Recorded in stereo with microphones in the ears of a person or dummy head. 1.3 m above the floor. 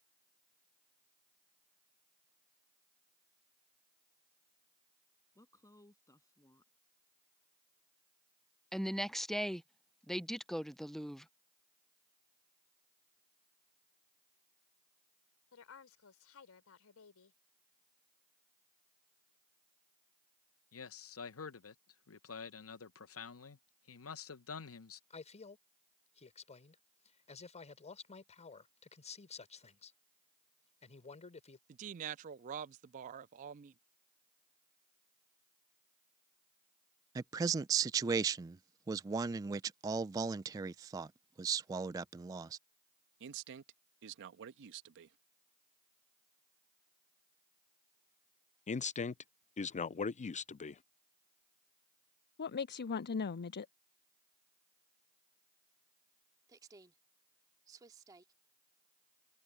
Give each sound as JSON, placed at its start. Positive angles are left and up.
{"t": 5.3, "sound": "a woman speaking", "side_deg": 15}
{"t": 8.7, "sound": "a woman speaking", "side_deg": 0}
{"t": 15.5, "sound": "a woman speaking", "side_deg": 75}
{"t": 20.7, "sound": "a man speaking", "side_deg": 70}
{"t": 25.1, "sound": "a man speaking", "side_deg": 30}
{"t": 31.7, "sound": "a woman speaking", "side_deg": -35}
{"t": 37.1, "sound": "a man speaking", "side_deg": -20}
{"t": 43.2, "sound": "a man speaking", "side_deg": -65}
{"t": 48.7, "sound": "a man speaking", "side_deg": 40}
{"t": 52.4, "sound": "a woman speaking", "side_deg": 55}
{"t": 56.5, "sound": "a woman speaking", "side_deg": -20}